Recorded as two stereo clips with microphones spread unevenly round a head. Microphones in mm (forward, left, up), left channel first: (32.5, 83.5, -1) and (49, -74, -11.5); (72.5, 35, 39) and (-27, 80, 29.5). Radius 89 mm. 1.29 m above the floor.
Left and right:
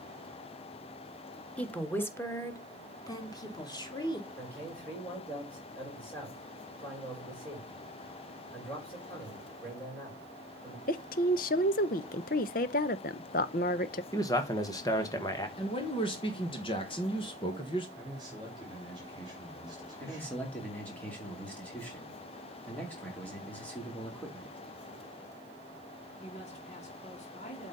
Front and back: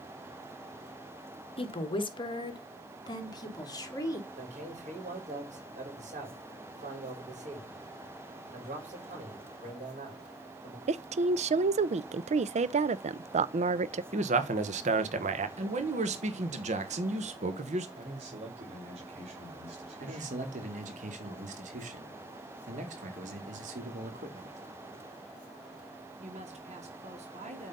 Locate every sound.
1.6 s a woman speaking: 15° left, 1.5 m; by 4.3 s 35° left, 3 m
4.4 s a man speaking: 175° left, 4.5 m
10.9 s a woman speaking: 135° left, 0.6 m
14.1 s a man speaking: 170° left, 1.1 m
15.6 s a man speaking: 160° left, 1.2 m
18.0 s a man speaking: 155° right, 3.5 m
20.0 s a man speaking: straight behind, 2 m
26.2 s a woman speaking: 150° left, 3 m